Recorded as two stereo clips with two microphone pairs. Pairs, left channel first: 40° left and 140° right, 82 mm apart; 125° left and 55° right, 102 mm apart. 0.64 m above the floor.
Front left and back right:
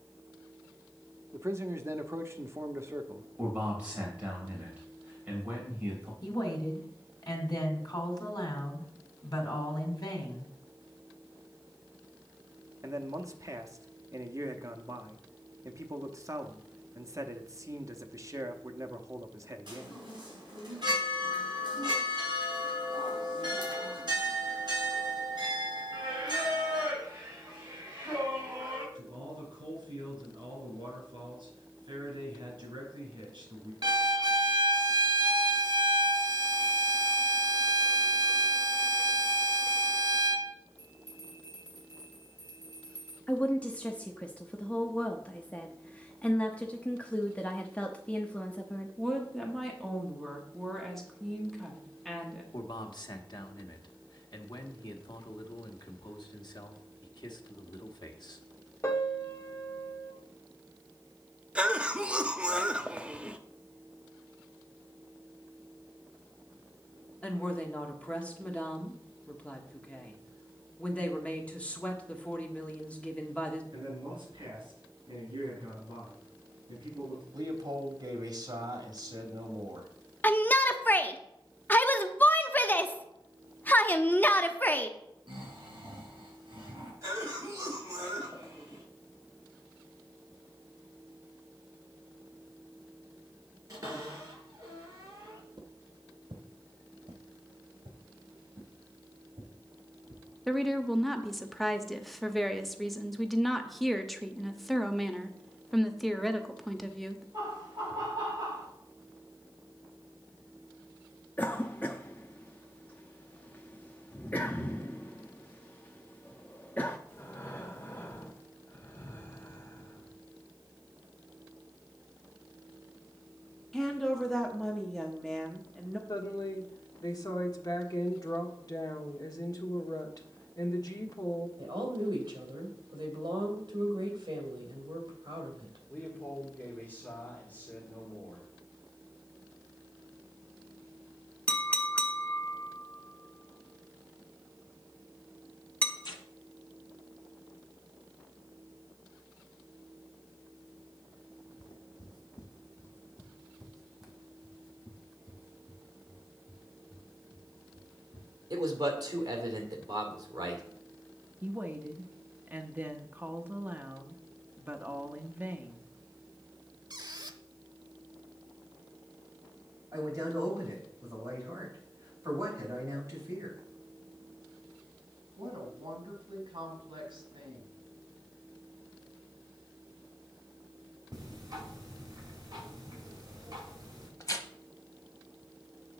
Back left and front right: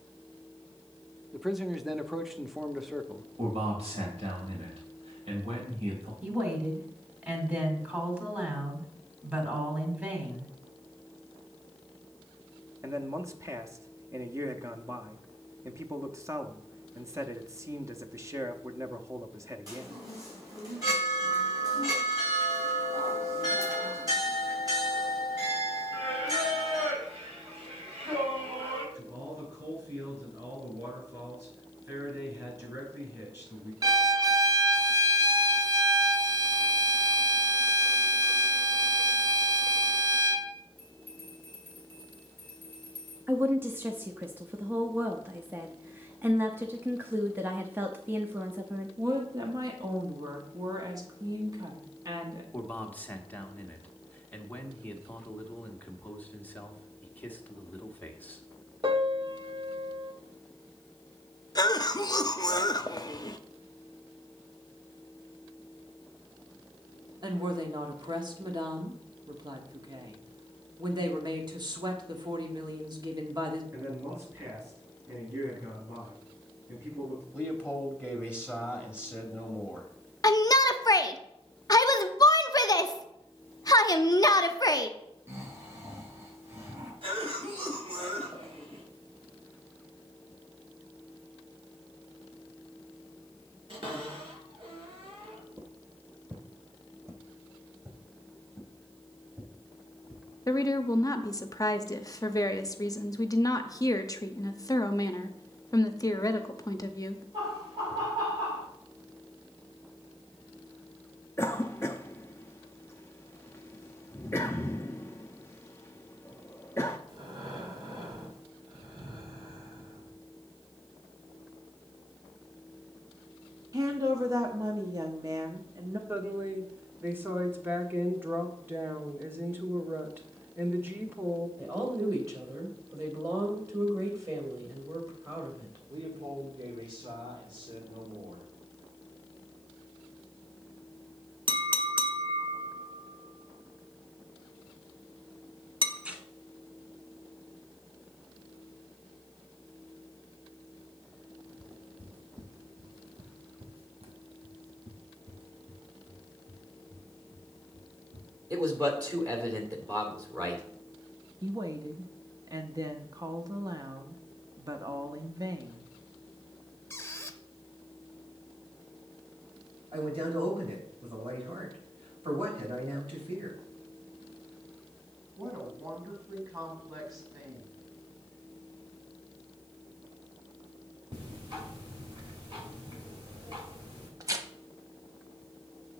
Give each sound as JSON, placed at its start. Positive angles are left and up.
{"t": 1.3, "sound": "a man speaking", "azimuth_deg": -145, "distance_m": 0.7}
{"t": 3.4, "sound": "a man speaking", "azimuth_deg": -65, "distance_m": 3.0}
{"t": 6.2, "sound": "a woman speaking", "azimuth_deg": 15, "distance_m": 2.5}
{"t": 12.8, "sound": "a man speaking", "azimuth_deg": -105, "distance_m": 0.8}
{"t": 19.7, "sound": "a chime", "azimuth_deg": -110, "distance_m": 4.5}
{"t": 25.9, "sound": "singing", "azimuth_deg": -80, "distance_m": 4.5}
{"t": 28.9, "sound": "a man speaking", "azimuth_deg": -120, "distance_m": 5.0}
{"t": 33.8, "sound": "a violin", "azimuth_deg": -105, "distance_m": 0.7}
{"t": 40.8, "sound": "a bell", "azimuth_deg": -90, "distance_m": 3.5}
{"t": 43.3, "sound": "a woman speaking", "azimuth_deg": -10, "distance_m": 0.7}
{"t": 49.0, "sound": "a woman speaking", "azimuth_deg": -40, "distance_m": 1.2}
{"t": 52.5, "sound": "a man speaking", "azimuth_deg": 55, "distance_m": 1.2}
{"t": 58.8, "sound": "a piano", "azimuth_deg": -15, "distance_m": 0.9}
{"t": 61.5, "sound": "a cough", "azimuth_deg": 145, "distance_m": 0.7}
{"t": 67.2, "sound": "a woman speaking", "azimuth_deg": -30, "distance_m": 1.4}
{"t": 73.7, "sound": "a man speaking", "azimuth_deg": -120, "distance_m": 5.5}
{"t": 77.3, "sound": "a man speaking", "azimuth_deg": -135, "distance_m": 1.4}
{"t": 80.2, "sound": "a shout", "azimuth_deg": 95, "distance_m": 0.7}
{"t": 85.3, "sound": "snoring", "azimuth_deg": -120, "distance_m": 5.0}
{"t": 87.0, "sound": "a cough", "azimuth_deg": -90, "distance_m": 4.0}
{"t": 93.7, "sound": "a cupboard door", "azimuth_deg": -95, "distance_m": 4.0}
{"t": 95.6, "sound": "footsteps", "azimuth_deg": -125, "distance_m": 1.3}
{"t": 100.5, "sound": "a woman speaking", "azimuth_deg": 125, "distance_m": 0.8}
{"t": 107.3, "sound": "laughter", "azimuth_deg": -105, "distance_m": 4.5}
{"t": 111.4, "sound": "a cough", "azimuth_deg": 85, "distance_m": 0.6}
{"t": 117.1, "sound": "breathing", "azimuth_deg": -15, "distance_m": 1.9}
{"t": 123.7, "sound": "a woman speaking", "azimuth_deg": -40, "distance_m": 0.9}
{"t": 126.1, "sound": "a woman speaking", "azimuth_deg": 10, "distance_m": 1.3}
{"t": 131.6, "sound": "a woman speaking", "azimuth_deg": -115, "distance_m": 2.5}
{"t": 135.9, "sound": "a man speaking", "azimuth_deg": -25, "distance_m": 2.0}
{"t": 141.5, "sound": "a clink", "azimuth_deg": -30, "distance_m": 0.9}
{"t": 146.0, "sound": "tearing paper", "azimuth_deg": 20, "distance_m": 1.1}
{"t": 151.6, "sound": "footsteps", "azimuth_deg": 25, "distance_m": 1.8}
{"t": 158.5, "sound": "a man speaking", "azimuth_deg": -105, "distance_m": 2.0}
{"t": 161.4, "sound": "a woman speaking", "azimuth_deg": -80, "distance_m": 0.7}
{"t": 166.9, "sound": "a squeak", "azimuth_deg": -170, "distance_m": 0.6}
{"t": 169.9, "sound": "a man speaking", "azimuth_deg": -90, "distance_m": 4.0}
{"t": 175.4, "sound": "a woman speaking", "azimuth_deg": -115, "distance_m": 4.5}
{"t": 181.1, "sound": "ticking", "azimuth_deg": -100, "distance_m": 2.5}
{"t": 184.2, "sound": "tearing paper", "azimuth_deg": 0, "distance_m": 0.9}